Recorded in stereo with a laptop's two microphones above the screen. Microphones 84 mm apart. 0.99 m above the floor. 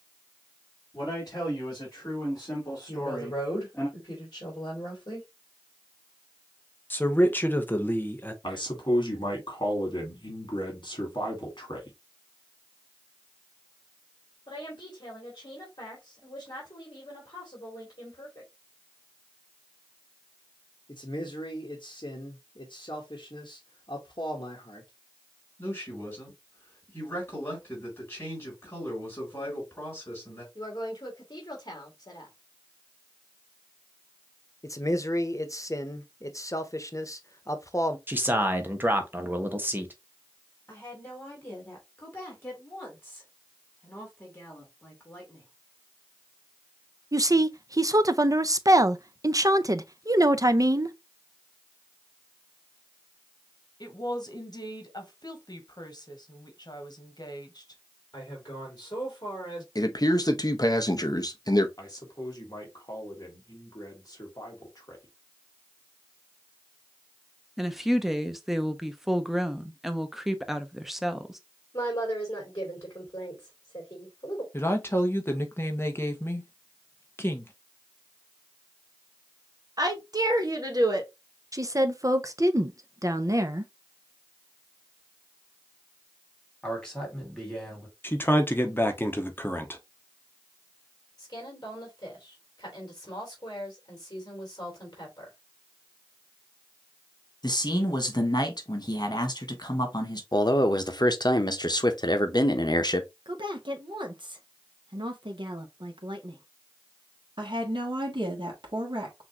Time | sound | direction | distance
0.9 | a man speaking | 55° left (ahead or behind) | 3 m
2.9 | a woman speaking | 50° left (ahead or behind) | 3 m
6.9 | a man speaking | 25° left (ahead or behind) | 0.7 m
8.4 | a man speaking | 70° left (ahead or behind) | 1.9 m
14.5 | a woman speaking | 60° left (ahead or behind) | 2 m
20.9 | a man speaking | 65° left (ahead or behind) | 1.3 m
25.6 | a man speaking | 30° left (ahead or behind) | 3.5 m
30.6 | a woman speaking | 50° left (ahead or behind) | 2 m
34.6 | a man speaking | 40° left (ahead or behind) | 0.8 m
38.1 | a man speaking | 25° right (ahead or behind) | 0.8 m
40.7 | a woman speaking | 30° left (ahead or behind) | 3 m
42.0 | a woman speaking | 25° left (ahead or behind) | 2 m
47.1 | a woman speaking | 40° right (ahead or behind) | 0.5 m
53.8 | a woman speaking | 55° left (ahead or behind) | 1.3 m
58.1 | a man speaking | 45° left (ahead or behind) | 3.5 m
59.8 | a man speaking | 50° left (ahead or behind) | 0.7 m
61.8 | a man speaking | 50° left (ahead or behind) | 1.7 m
67.6 | a woman speaking | centre (ahead or behind) | 0.7 m
71.7 | a woman speaking | 45° left (ahead or behind) | 3.5 m
74.5 | a woman speaking | 30° left (ahead or behind) | 0.8 m
79.8 | a woman speaking | 45° right (ahead or behind) | 1.2 m
81.5 | a woman speaking | 40° right (ahead or behind) | 0.6 m
86.6 | a man speaking | 10° left (ahead or behind) | 2 m
88.0 | a man speaking | 25° left (ahead or behind) | 0.9 m
91.2 | a woman speaking | 50° left (ahead or behind) | 2.5 m
97.4 | a man speaking | 60° left (ahead or behind) | 1.5 m
100.3 | a man speaking | 55° left (ahead or behind) | 0.8 m
103.2 | a woman speaking | 70° right (ahead or behind) | 0.9 m
107.4 | a woman speaking | 70° right (ahead or behind) | 1.6 m